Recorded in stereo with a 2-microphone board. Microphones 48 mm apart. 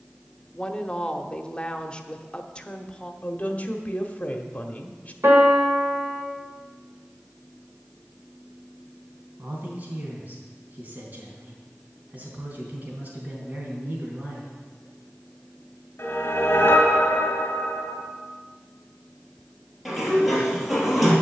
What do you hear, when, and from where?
0.6 s a woman speaking: 25° left (ahead or behind), 0.8 m
3.2 s a woman speaking: 35° left (ahead or behind), 1.1 m
5.2 s a piano: 60° right (ahead or behind), 1.7 m
9.4 s a man speaking: 40° right (ahead or behind), 3.5 m
16.0 s a whoosh: 45° left (ahead or behind), 2 m
19.9 s a sliding door: 5° right (ahead or behind), 3.5 m